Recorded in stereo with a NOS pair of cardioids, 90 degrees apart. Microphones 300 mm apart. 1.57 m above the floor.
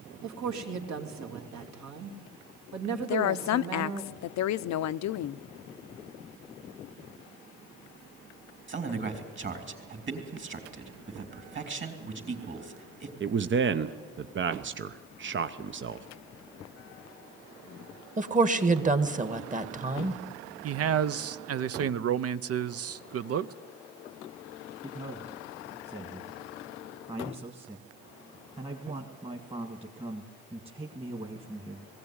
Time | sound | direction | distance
0.2 | a woman speaking | 65° right | 2.5 m
3.0 | a woman speaking | 65° left | 0.7 m
8.7 | a man speaking | 40° right | 3.5 m
13.2 | a man speaking | 40° right | 0.8 m
18.2 | a woman speaking | 25° right | 1.6 m
20.6 | a man speaking | 55° right | 0.7 m
24.8 | a man speaking | 20° right | 1.8 m